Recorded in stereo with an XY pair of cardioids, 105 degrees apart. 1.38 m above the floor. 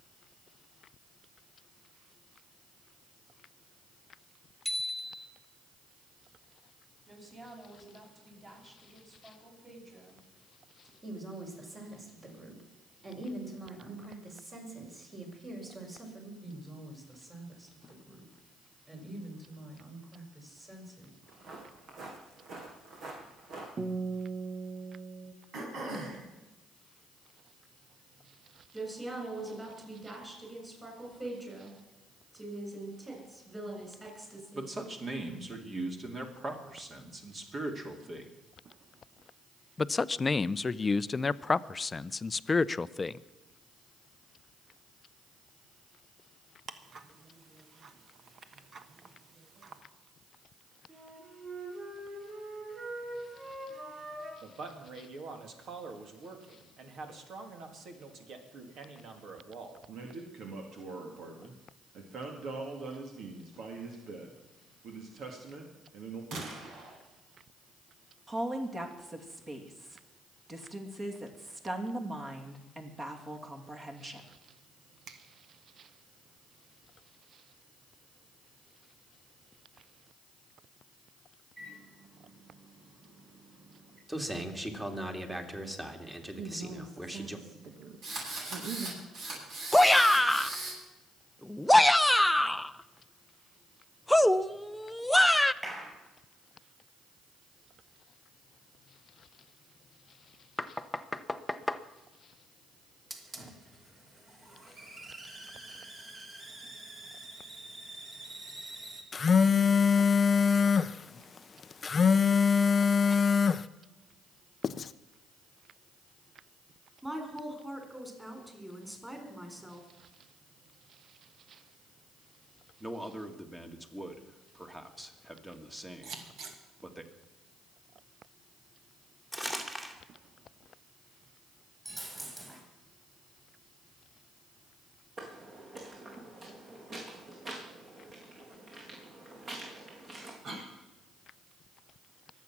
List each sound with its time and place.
4.7 s a bicycle bell: straight ahead, 2 m
7.1 s a woman speaking: 30° right, 7 m
11.0 s a woman speaking: 35° right, 6 m
16.4 s a woman speaking: 20° right, 5.5 m
21.2 s footsteps: 65° right, 4.5 m
23.8 s a guitar: 40° right, 2 m
25.5 s throat clearing: 65° right, 6 m
28.7 s a woman speaking: 15° right, 7 m
34.5 s a man speaking: 35° right, 2.5 m
39.8 s a man speaking: 25° left, 0.5 m
46.7 s ticking: 40° right, 1.3 m
50.9 s a flute: 30° right, 8 m
54.4 s a man speaking: 60° right, 3 m
59.9 s a man speaking: 65° right, 2 m
66.3 s a gunshot: 65° right, 3.5 m
68.3 s a woman speaking: 25° right, 2.5 m
75.1 s a finger snap: 70° right, 1.6 m
81.6 s a microwave: 20° right, 10 m
84.1 s a man speaking: 10° right, 2.5 m
86.4 s a woman speaking: 65° right, 2 m
88.0 s a drill: 60° right, 9 m
89.7 s a shout: 5° left, 0.6 m
95.6 s a clap: 10° right, 5.5 m
100.6 s knocking: 5° left, 0.8 m
103.1 s a hiss: 30° right, 3 m
109.1 s a phone buzzing: 35° left, 0.5 m
114.6 s writing: 45° left, 0.5 m
117.0 s a woman speaking: 5° right, 4 m
122.8 s a man speaking: 10° right, 1.9 m
126.0 s scissors: 65° right, 2.5 m
129.3 s crumpling: 10° right, 2.5 m
131.8 s a dropped coin: 15° right, 5 m
135.2 s footsteps: 40° right, 5 m
140.4 s a cough: 50° right, 7.5 m